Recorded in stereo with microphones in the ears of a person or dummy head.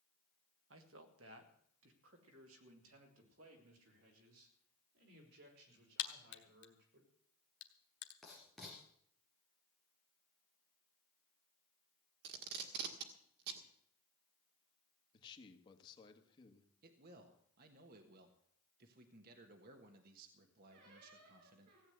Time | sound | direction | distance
0.7 | a man speaking | 70° right (ahead or behind) | 1.7 m
6.0 | a crack | 50° left (ahead or behind) | 1.1 m
8.2 | writing | 5° left (ahead or behind) | 3.5 m
12.2 | tape being pulled | 65° right (ahead or behind) | 1.8 m
15.1 | a man speaking | 30° left (ahead or behind) | 1.6 m
16.8 | a man speaking | 55° right (ahead or behind) | 1.3 m
20.7 | a squeak | 50° right (ahead or behind) | 2.5 m